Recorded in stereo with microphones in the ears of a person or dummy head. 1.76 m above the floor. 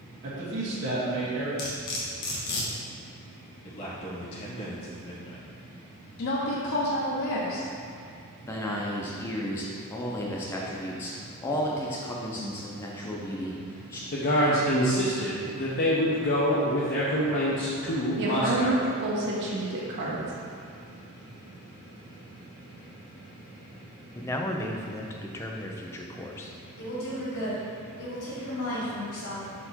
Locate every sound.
0.2 s a man speaking: 70° right (ahead or behind), 1.4 m
1.6 s cutlery clinking: 50° left (ahead or behind), 1.3 m
3.6 s a man speaking: 35° left (ahead or behind), 2 m
6.2 s a woman speaking: 55° left (ahead or behind), 0.9 m
8.4 s a man speaking: 15° left (ahead or behind), 0.6 m
14.1 s a man speaking: 40° left (ahead or behind), 0.7 m
18.2 s a woman speaking: 65° right (ahead or behind), 1.5 m
24.1 s a man speaking: 10° left (ahead or behind), 0.6 m
26.8 s a woman speaking: 75° left (ahead or behind), 2 m